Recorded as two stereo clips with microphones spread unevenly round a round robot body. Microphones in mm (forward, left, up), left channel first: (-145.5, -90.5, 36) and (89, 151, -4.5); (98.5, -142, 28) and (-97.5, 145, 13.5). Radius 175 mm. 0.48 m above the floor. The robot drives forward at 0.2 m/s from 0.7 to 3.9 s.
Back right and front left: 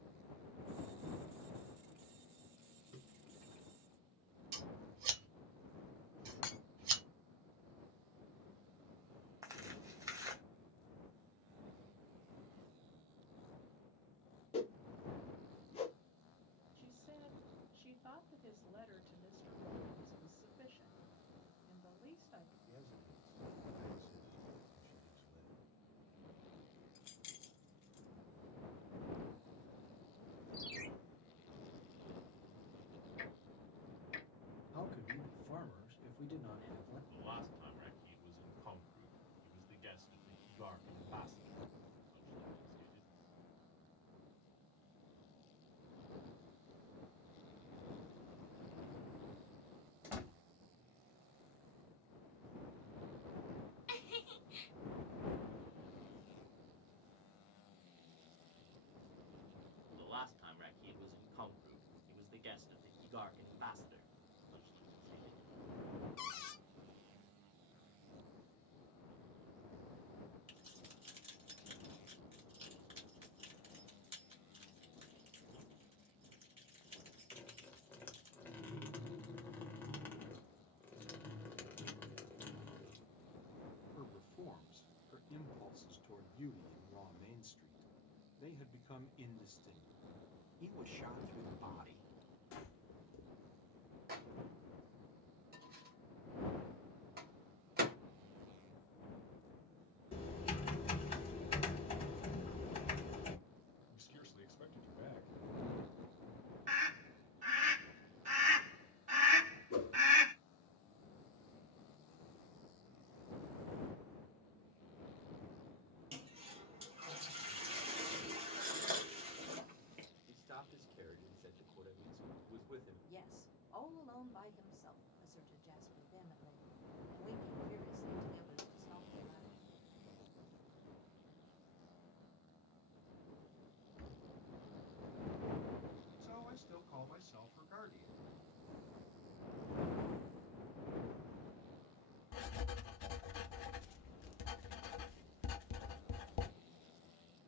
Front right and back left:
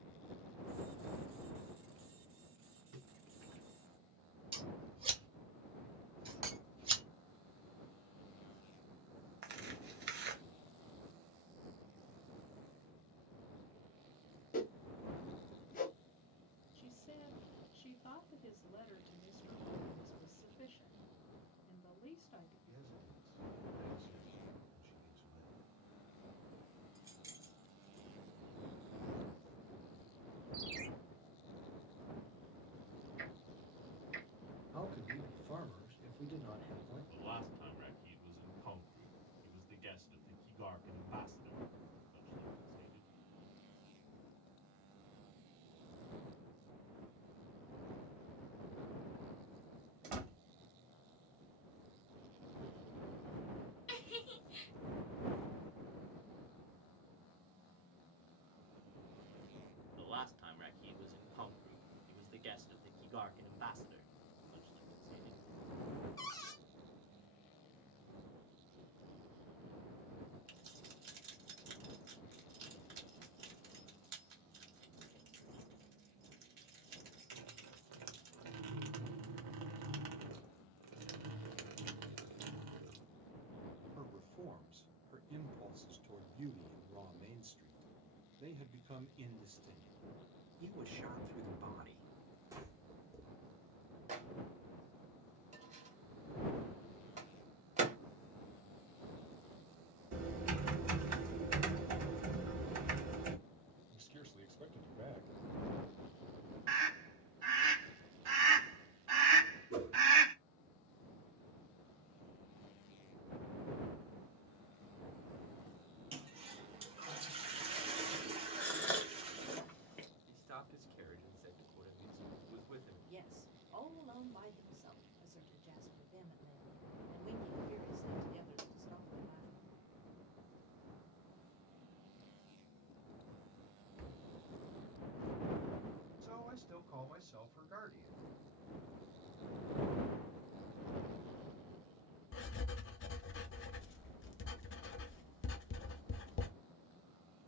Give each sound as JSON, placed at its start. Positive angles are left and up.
{"t": 2.9, "sound": "a splash", "azimuth_deg": 110, "distance_m": 1.9}
{"t": 4.5, "sound": "scissors", "azimuth_deg": 50, "distance_m": 0.9}
{"t": 6.4, "sound": "breaking glass", "azimuth_deg": -170, "distance_m": 1.8}
{"t": 9.4, "sound": "tearing paper", "azimuth_deg": 105, "distance_m": 0.7}
{"t": 14.5, "sound": "a whoosh", "azimuth_deg": -75, "distance_m": 0.5}
{"t": 16.8, "sound": "a woman speaking", "azimuth_deg": -10, "distance_m": 0.7}
{"t": 22.7, "sound": "a man speaking", "azimuth_deg": 140, "distance_m": 1.7}
{"t": 26.9, "sound": "keys jangling", "azimuth_deg": -160, "distance_m": 0.5}
{"t": 30.5, "sound": "a ringtone", "azimuth_deg": 105, "distance_m": 1.3}
{"t": 33.2, "sound": "ticking", "azimuth_deg": -175, "distance_m": 1.1}
{"t": 34.7, "sound": "a man speaking", "azimuth_deg": -155, "distance_m": 0.8}
{"t": 37.1, "sound": "a man speaking", "azimuth_deg": 120, "distance_m": 2.0}
{"t": 50.0, "sound": "a door slam", "azimuth_deg": 130, "distance_m": 1.7}
{"t": 53.9, "sound": "a giggle", "azimuth_deg": -105, "distance_m": 1.5}
{"t": 60.0, "sound": "a man speaking", "azimuth_deg": 85, "distance_m": 1.0}
{"t": 66.2, "sound": "a cupboard door", "azimuth_deg": -135, "distance_m": 0.8}
{"t": 70.5, "sound": "keys jangling", "azimuth_deg": 120, "distance_m": 1.7}
{"t": 77.3, "sound": "dripping", "azimuth_deg": 140, "distance_m": 0.9}
{"t": 84.0, "sound": "a man speaking", "azimuth_deg": 155, "distance_m": 0.7}
{"t": 90.6, "sound": "a man speaking", "azimuth_deg": 95, "distance_m": 1.2}
{"t": 92.5, "sound": "breathing", "azimuth_deg": -165, "distance_m": 0.9}
{"t": 94.1, "sound": "a microwave", "azimuth_deg": 70, "distance_m": 1.1}
{"t": 100.1, "sound": "typing on a keyboard", "azimuth_deg": 150, "distance_m": 1.9}
{"t": 103.9, "sound": "a man speaking", "azimuth_deg": -165, "distance_m": 1.5}
{"t": 106.7, "sound": "a scream", "azimuth_deg": 110, "distance_m": 1.8}
{"t": 109.7, "sound": "a whoosh", "azimuth_deg": 175, "distance_m": 1.2}
{"t": 116.1, "sound": "a toilet flushing", "azimuth_deg": 75, "distance_m": 0.8}
{"t": 118.6, "sound": "a gasp", "azimuth_deg": 30, "distance_m": 1.0}
{"t": 120.3, "sound": "a man speaking", "azimuth_deg": 115, "distance_m": 1.2}
{"t": 123.1, "sound": "a woman speaking", "azimuth_deg": 140, "distance_m": 0.9}
{"t": 128.6, "sound": "a pop", "azimuth_deg": 175, "distance_m": 1.6}
{"t": 134.0, "sound": "a thud", "azimuth_deg": 110, "distance_m": 1.5}
{"t": 136.2, "sound": "a man speaking", "azimuth_deg": -160, "distance_m": 1.7}
{"t": 142.3, "sound": "writing", "azimuth_deg": -115, "distance_m": 0.6}